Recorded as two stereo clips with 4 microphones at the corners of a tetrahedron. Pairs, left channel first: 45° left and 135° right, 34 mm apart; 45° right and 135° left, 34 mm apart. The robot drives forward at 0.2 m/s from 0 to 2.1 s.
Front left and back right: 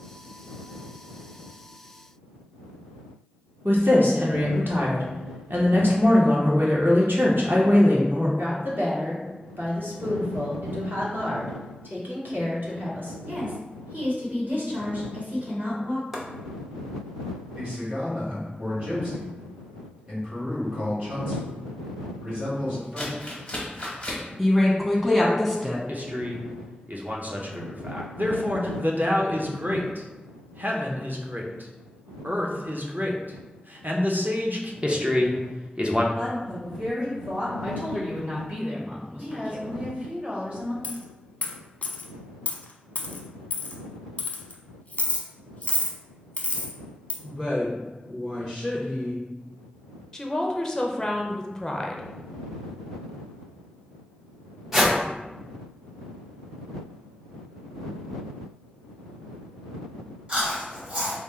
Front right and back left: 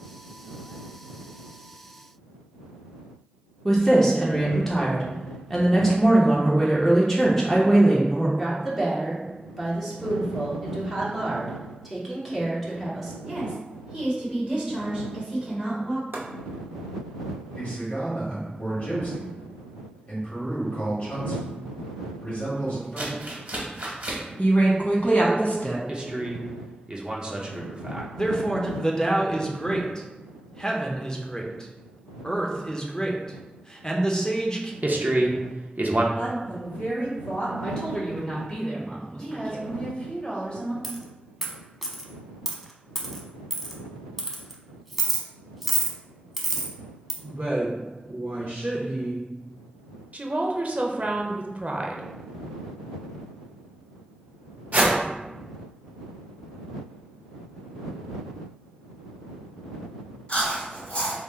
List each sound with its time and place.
3.6 s a woman speaking: 130° right, 0.7 m
8.4 s a woman speaking: 140° right, 1.1 m
13.2 s a woman speaking: 165° right, 1.2 m
16.1 s chopping: 145° left, 0.7 m
17.5 s a man speaking: 95° right, 1.8 m
23.0 s crumpling: 105° left, 1.0 m
24.4 s a woman speaking: 60° right, 0.8 m
25.9 s a man speaking: 170° right, 0.7 m
28.2 s a man speaking: 115° right, 0.6 m
34.8 s a man speaking: 160° left, 0.6 m
36.1 s a woman speaking: 85° right, 1.7 m
37.6 s a woman speaking: 115° right, 1.7 m
39.2 s a woman speaking: 95° right, 0.9 m
40.8 s a dropped coin: 45° left, 0.5 m
47.2 s a woman speaking: 145° left, 0.7 m
50.1 s a woman speaking: 110° left, 0.5 m
54.7 s a whoosh: 140° left, 1.0 m
60.3 s chewing: 90° right, 1.3 m